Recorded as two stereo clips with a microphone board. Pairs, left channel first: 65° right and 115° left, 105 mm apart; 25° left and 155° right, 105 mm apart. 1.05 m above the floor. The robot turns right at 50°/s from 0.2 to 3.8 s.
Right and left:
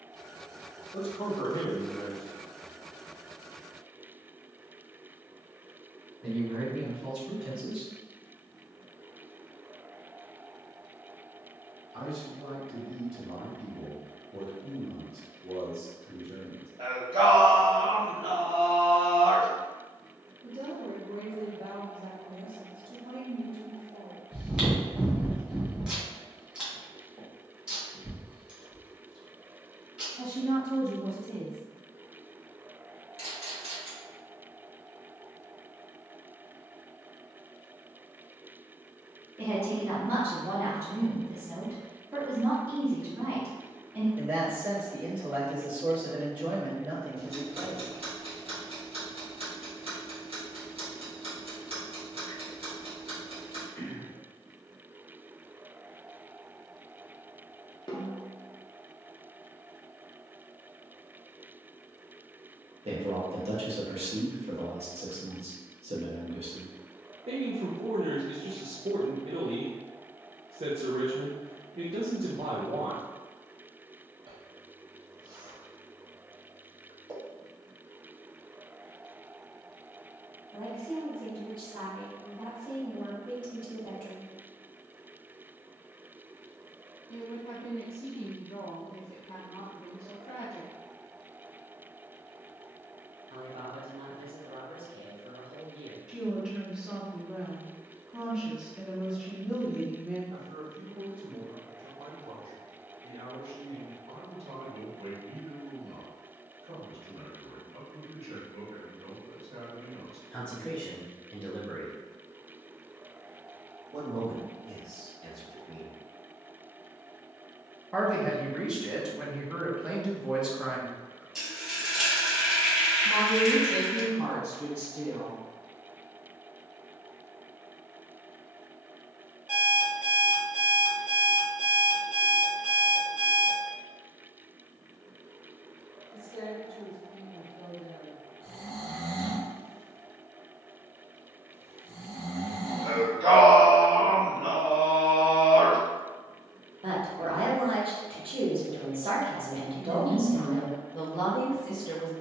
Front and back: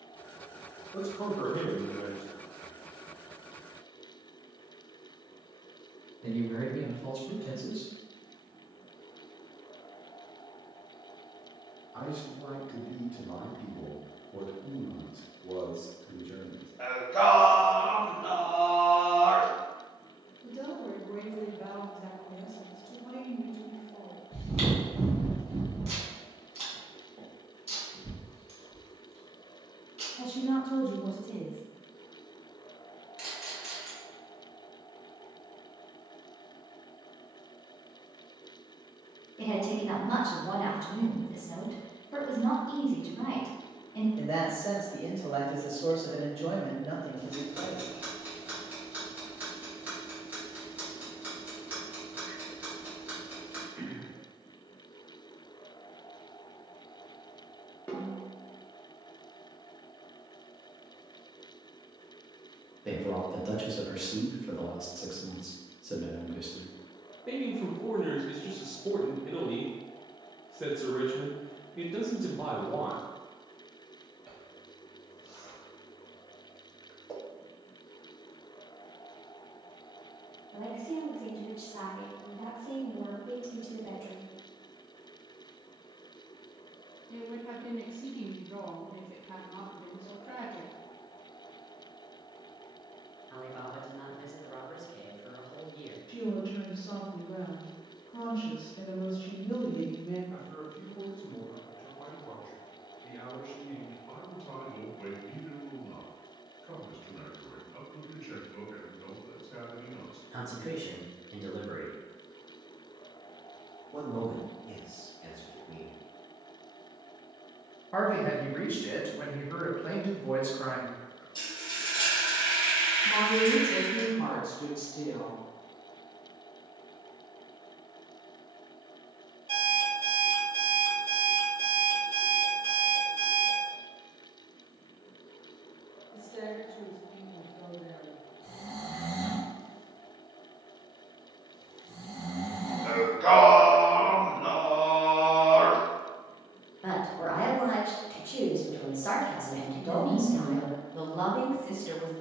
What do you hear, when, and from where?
0.9 s a man speaking: 45° right, 0.9 m; by 2.3 s 20° left, 0.9 m
6.2 s a man speaking: 170° right, 1.9 m
11.9 s a man speaking: 125° left, 1.8 m
16.8 s singing: 105° left, 1.5 m
20.4 s a woman speaking: 110° left, 1.0 m
24.3 s chewing: 165° right, 1.1 m
30.2 s a woman speaking: 65° left, 1.0 m
33.2 s a camera shutter: 120° left, 1.3 m
39.4 s a woman speaking: 55° left, 0.9 m
44.2 s a man speaking: 175° right, 1.7 m
47.2 s ticking: 130° left, 1.4 m
53.8 s throat clearing: 115° right, 0.7 m
57.9 s a snare drum: 50° right, 0.7 m
62.9 s a man speaking: 115° left, 1.1 m
67.3 s a man speaking: 120° left, 0.6 m
74.3 s a zipper: 120° left, 1.1 m
80.5 s a woman speaking: 175° right, 1.3 m
87.1 s a woman speaking: 85° right, 0.6 m
93.3 s a man speaking: 110° left, 0.8 m
96.1 s a woman speaking: 30° left, 0.9 m
100.3 s a man speaking: 95° left, 1.3 m
104.0 s a man speaking: 110° left, 1.4 m
110.3 s a man speaking: 140° right, 0.6 m
113.9 s a man speaking: 140° left, 1.7 m
117.9 s a man speaking: 40° left, 0.6 m
121.3 s frying: 30° left, 0.7 m
123.0 s a woman speaking: 35° left, 0.8 m
129.5 s an alarm clock: 175° right, 1.2 m
136.1 s a woman speaking: 95° right, 1.1 m
138.4 s snoring: 150° right, 1.5 m
142.8 s singing: 115° left, 1.7 m
146.8 s a woman speaking: 90° left, 0.9 m
149.7 s a woman speaking: 100° right, 0.7 m